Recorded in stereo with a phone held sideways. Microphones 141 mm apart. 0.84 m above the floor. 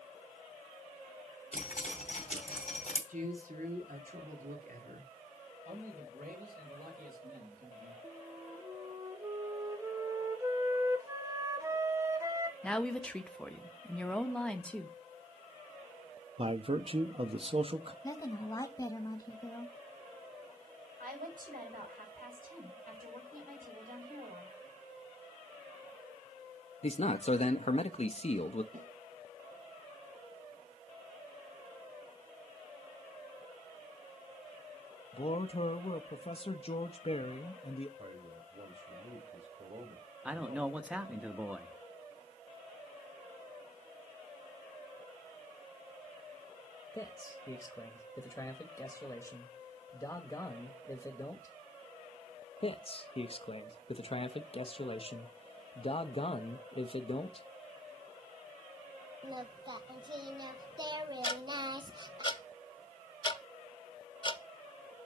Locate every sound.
1.5 s dripping: 55° left (ahead or behind), 2.5 m
3.1 s a man speaking: 65° right (ahead or behind), 2 m
5.7 s a man speaking: 75° right (ahead or behind), 3.5 m
8.0 s a flute: 20° right (ahead or behind), 1.1 m
12.6 s a woman speaking: 5° left (ahead or behind), 0.9 m
16.4 s a man speaking: 40° right (ahead or behind), 0.9 m
18.0 s a woman speaking: 25° left (ahead or behind), 1.2 m
21.0 s a woman speaking: 80° right, 4.5 m
26.8 s a man speaking: 50° left (ahead or behind), 0.5 m
28.7 s a snare drum: 60° right (ahead or behind), 3 m
35.1 s a man speaking: 45° left (ahead or behind), 0.7 m
38.0 s a man speaking: 45° right (ahead or behind), 3 m
40.2 s a man speaking: 10° right (ahead or behind), 0.8 m
46.9 s a man speaking: 20° left (ahead or behind), 1.0 m
52.6 s a man speaking: 45° left (ahead or behind), 0.7 m
59.2 s singing: 30° right (ahead or behind), 0.8 m
61.2 s ticking: 35° left (ahead or behind), 0.7 m